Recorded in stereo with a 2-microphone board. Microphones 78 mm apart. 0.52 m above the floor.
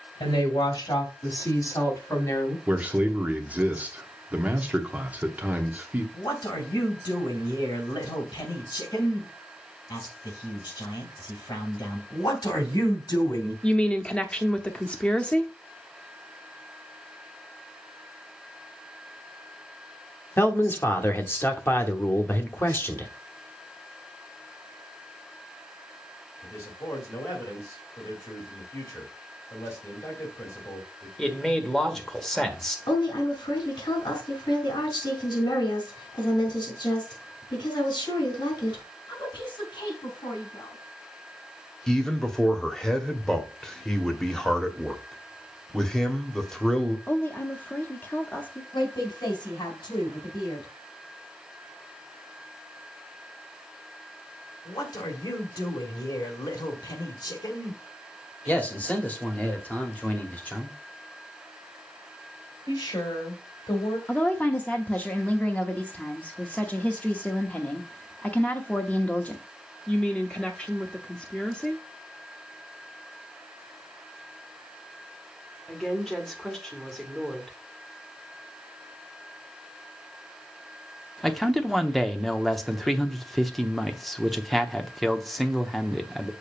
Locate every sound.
0.2 s a woman speaking: 65° left (ahead or behind), 3 m; by 2.6 s 40° left (ahead or behind), 3 m
2.7 s a man speaking: 20° right (ahead or behind), 0.9 m
6.1 s a man speaking: 65° left (ahead or behind), 3 m
12.1 s a man speaking: 60° left (ahead or behind), 2.5 m
13.6 s a woman speaking: 15° left (ahead or behind), 0.8 m
20.4 s a man speaking: 30° left (ahead or behind), 0.9 m
26.4 s a man speaking: 40° left (ahead or behind), 2.5 m
31.2 s a man speaking: 5° left (ahead or behind), 1.3 m
32.9 s a woman speaking: 65° left (ahead or behind), 4 m
39.1 s a woman speaking: 70° left (ahead or behind), 4.5 m
41.9 s a man speaking: 5° left (ahead or behind), 1.2 m
47.1 s a woman speaking: 20° left (ahead or behind), 0.9 m
48.7 s a woman speaking: 65° left (ahead or behind), 3.5 m
54.6 s a man speaking: 55° left (ahead or behind), 2 m
58.5 s a man speaking: 20° left (ahead or behind), 1.3 m
62.7 s a woman speaking: 65° left (ahead or behind), 2.5 m
64.1 s a woman speaking: 15° left (ahead or behind), 0.8 m
69.9 s a woman speaking: 10° left (ahead or behind), 0.7 m
75.7 s a woman speaking: 5° left (ahead or behind), 1.6 m
81.2 s a man speaking: centre (ahead or behind), 0.7 m